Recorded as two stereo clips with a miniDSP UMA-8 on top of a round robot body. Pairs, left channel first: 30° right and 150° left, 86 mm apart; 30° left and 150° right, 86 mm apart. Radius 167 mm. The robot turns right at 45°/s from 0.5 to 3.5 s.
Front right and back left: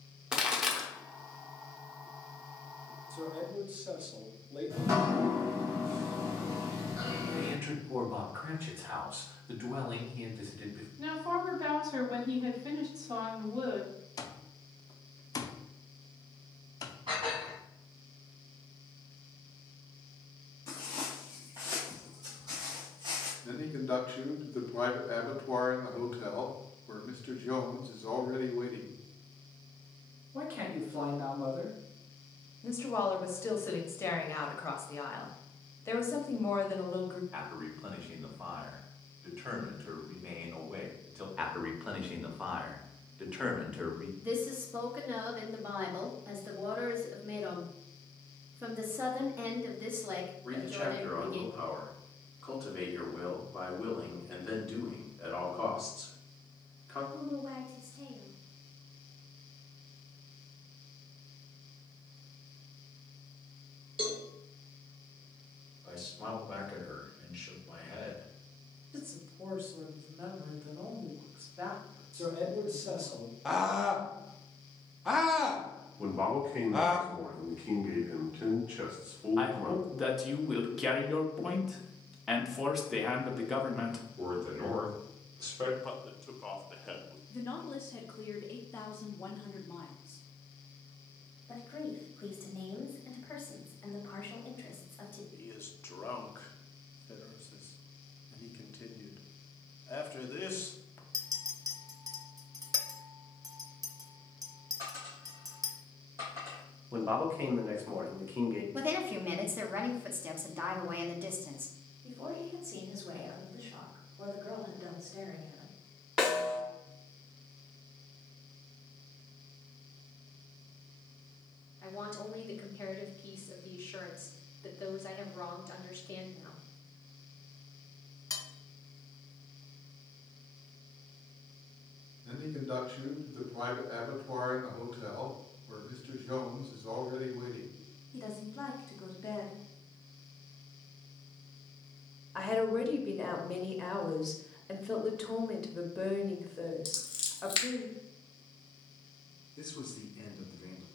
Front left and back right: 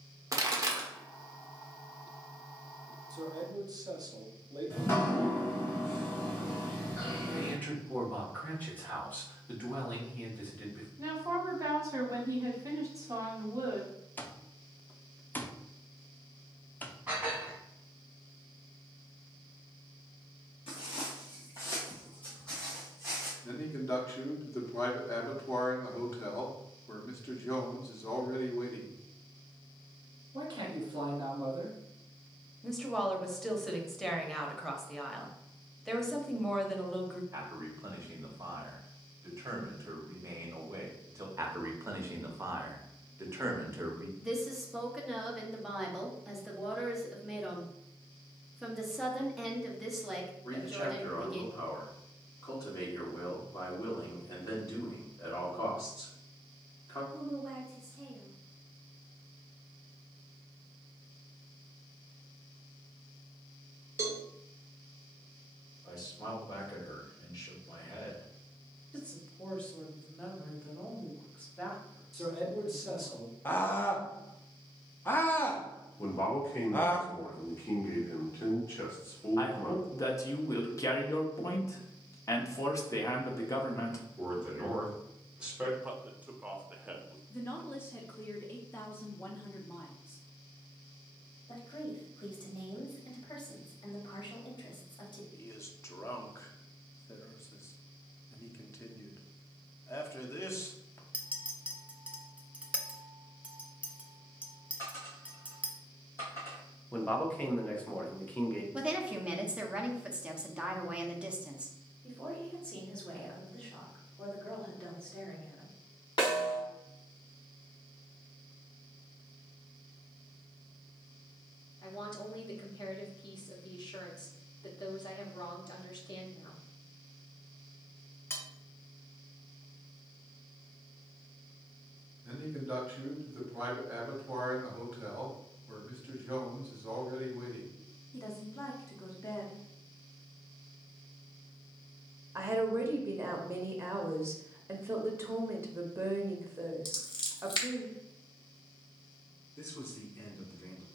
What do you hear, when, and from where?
0.3 s a pop: 130° right, 1.3 m; by 0.9 s 115° right, 1.3 m
3.1 s a man speaking: 160° right, 1.1 m; by 5.7 s 140° right, 1.1 m
4.7 s dripping: 95° left, 0.9 m
7.3 s a man speaking: 95° left, 1.7 m
11.0 s a woman speaking: 170° left, 1.5 m
14.2 s an alarm clock: 30° right, 0.6 m
17.1 s dishes clattering: 135° left, 1.7 m
20.7 s footsteps: 30° left, 0.7 m; by 23.3 s 120° left, 1.8 m
23.4 s a man speaking: 20° left, 1.3 m
30.3 s a man speaking: 145° right, 1.4 m
32.6 s a woman speaking: 55° right, 1.0 m
37.3 s a man speaking: 170° right, 1.6 m
41.4 s a man speaking: 140° right, 1.0 m
44.2 s a woman speaking: 125° left, 1.2 m
50.4 s a man speaking: 60° left, 1.6 m
57.1 s a woman speaking: 115° left, 1.3 m
64.0 s a cowbell: 155° left, 0.5 m
65.8 s a man speaking: 65° left, 1.8 m
68.9 s a woman speaking: 100° left, 1.3 m
72.1 s a man speaking: 120° left, 1.8 m
73.5 s a scream: 70° left, 0.8 m
76.0 s a man speaking: 80° left, 1.2 m
79.4 s a woman speaking: 65° left, 1.1 m
84.2 s a man speaking: 130° left, 2.0 m
85.8 s a man speaking: 110° right, 0.8 m
87.3 s a woman speaking: straight ahead, 0.8 m
91.5 s a woman speaking: 30° left, 1.4 m
95.3 s a man speaking: 5° left, 0.9 m
101.1 s a clink: 140° left, 0.8 m
104.8 s a dropped coin: 95° left, 1.7 m
106.9 s a man speaking: 100° left, 1.0 m
108.7 s a woman speaking: 150° left, 0.9 m
112.0 s a woman speaking: 105° left, 1.8 m
116.2 s a snare drum: 65° left, 1.7 m
121.8 s a woman speaking: 30° left, 1.2 m
128.3 s cutlery clinking: 20° right, 0.7 m
132.2 s a man speaking: 145° left, 1.5 m
138.1 s a woman speaking: 5° left, 0.9 m
142.3 s a woman speaking: 120° right, 0.9 m
146.8 s scissors: 5° right, 0.8 m
149.6 s a man speaking: 30° right, 1.3 m